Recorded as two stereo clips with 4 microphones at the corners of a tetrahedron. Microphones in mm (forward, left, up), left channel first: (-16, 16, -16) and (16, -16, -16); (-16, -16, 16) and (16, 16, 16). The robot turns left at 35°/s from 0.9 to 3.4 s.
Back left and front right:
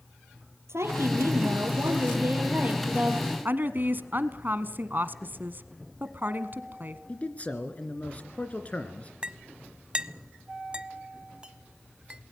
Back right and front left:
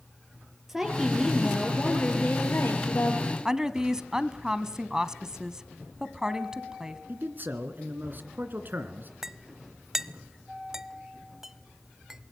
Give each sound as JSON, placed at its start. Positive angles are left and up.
{"t": 0.7, "sound": "a woman speaking", "azimuth_deg": -40, "distance_m": 6.5}
{"t": 3.5, "sound": "a woman speaking", "azimuth_deg": -25, "distance_m": 1.3}
{"t": 7.1, "sound": "a man speaking", "azimuth_deg": 80, "distance_m": 2.5}
{"t": 9.2, "sound": "a clink", "azimuth_deg": -20, "distance_m": 0.6}